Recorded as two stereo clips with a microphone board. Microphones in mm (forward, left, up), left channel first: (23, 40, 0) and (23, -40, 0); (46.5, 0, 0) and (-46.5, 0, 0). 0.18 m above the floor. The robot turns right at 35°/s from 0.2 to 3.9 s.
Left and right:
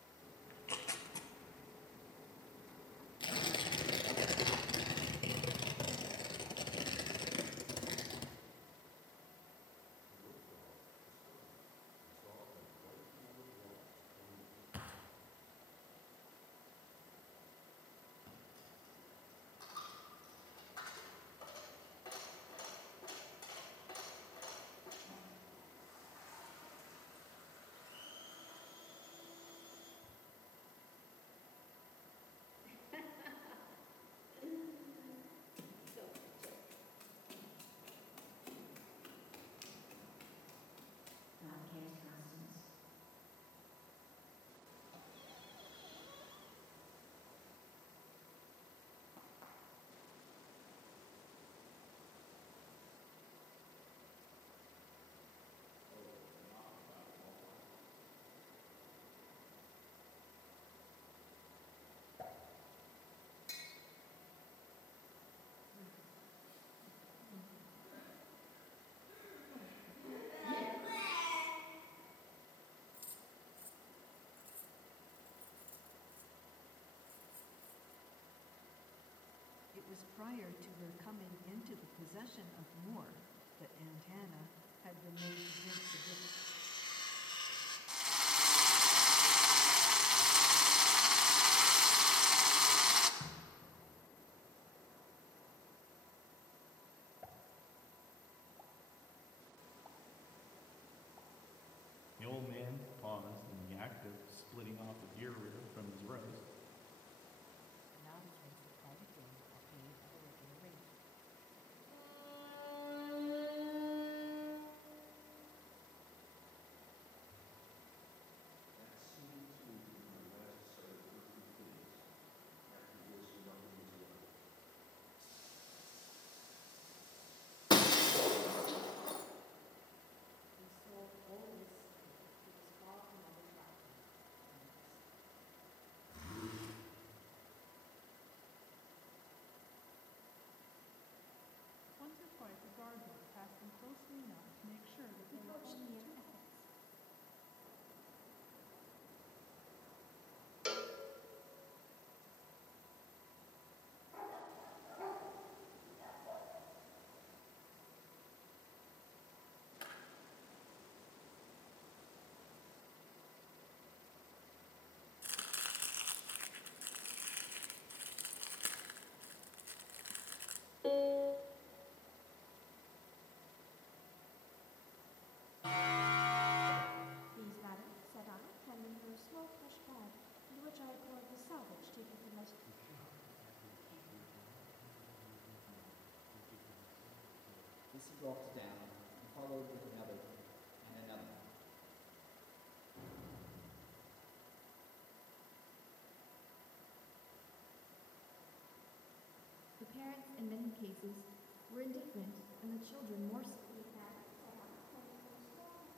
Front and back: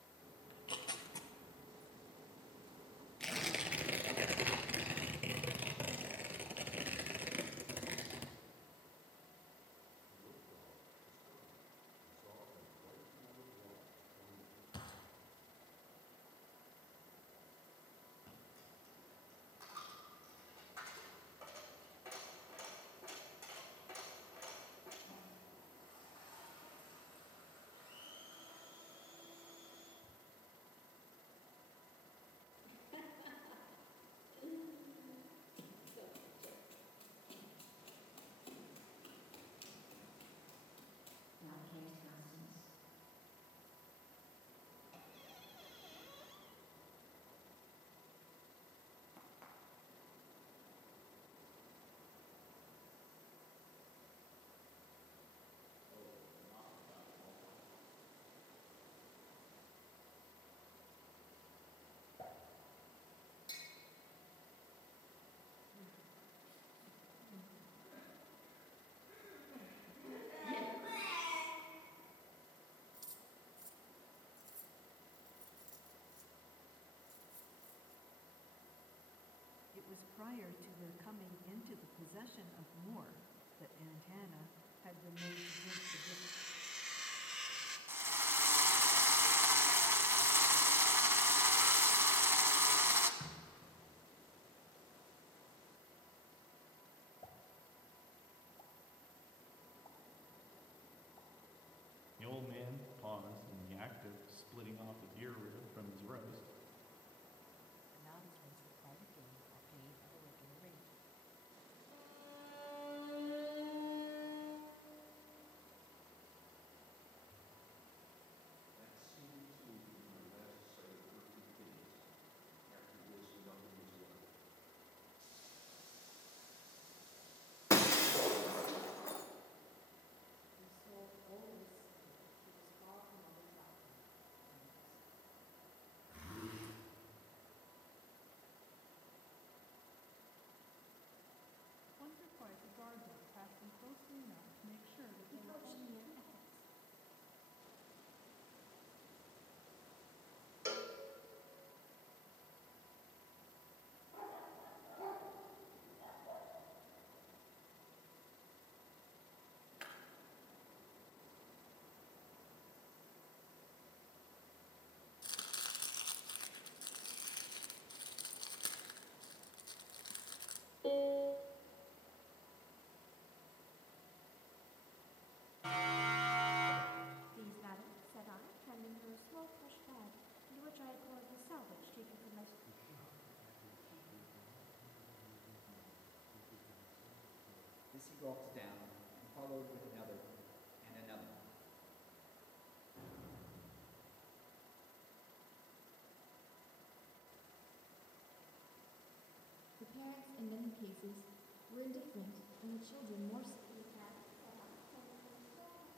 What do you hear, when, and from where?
0.5 s tearing paper: 25° left, 1.1 m; by 1.3 s 55° left, 1.1 m
3.2 s tearing paper: 85° left, 1.1 m; by 8.3 s 110° left, 1.1 m
10.1 s a man speaking: 125° left, 3.5 m
14.7 s a gunshot: 25° right, 0.9 m
18.3 s a dropped coin: 120° left, 4.5 m
25.1 s a toilet flushing: 35° left, 5 m
27.7 s a blender: 115° left, 4.5 m
30.0 s ticking: 160° right, 1.8 m
32.6 s laughter: 10° right, 3.5 m
35.6 s running footsteps: straight ahead, 3 m; by 41.2 s 10° left, 6 m
41.4 s a woman speaking: 10° left, 4.5 m
44.9 s a squeak: 95° right, 2 m
49.2 s a crack: 95° left, 4 m
55.9 s a man speaking: 100° left, 5 m
62.2 s a pop: 30° left, 4.5 m
63.5 s tapping: 35° left, 3 m
65.7 s crying: 70° left, 6.5 m
70.4 s laughter: 95° left, 3 m
72.9 s keys jangling: 150° right, 1.6 m
79.7 s a woman speaking: 145° right, 1.0 m
85.2 s cutlery clinking: 95° left, 1.5 m
87.9 s a drill: 165° right, 1.0 m
93.2 s knocking: 115° left, 1.4 m
97.2 s a pop: 15° right, 3 m
102.2 s a man speaking: 115° left, 1.3 m
107.9 s a woman speaking: 75° left, 1.1 m
111.9 s a violin: 60° left, 6 m
117.3 s a pop: 10° left, 6.5 m
118.8 s a man speaking: 100° left, 7.5 m
125.2 s frying: 75° left, 8 m
127.7 s breaking glass: 60° left, 2.0 m
130.6 s a woman speaking: 40° left, 4 m
136.1 s a zipper: 110° left, 6.5 m
142.0 s a woman speaking: 140° left, 1.0 m
145.3 s a woman speaking: 120° left, 2.5 m
150.7 s a cowbell: 160° right, 1.2 m
154.1 s a dog barking: 20° left, 8.5 m
159.8 s a clap: 100° left, 3 m
165.2 s chopping: 30° right, 0.7 m
170.8 s a piano: 5° left, 1.2 m
175.6 s a siren: 90° left, 7.5 m; by 177.0 s 75° left, 7 m
177.3 s a woman speaking: 65° left, 1.6 m
182.7 s a man speaking: 45° left, 3.5 m
187.9 s a man speaking: 80° left, 3 m
193.0 s an explosion: 75° left, 6 m
199.8 s a woman speaking: 20° right, 1.9 m
203.7 s a woman speaking: 60° left, 4.5 m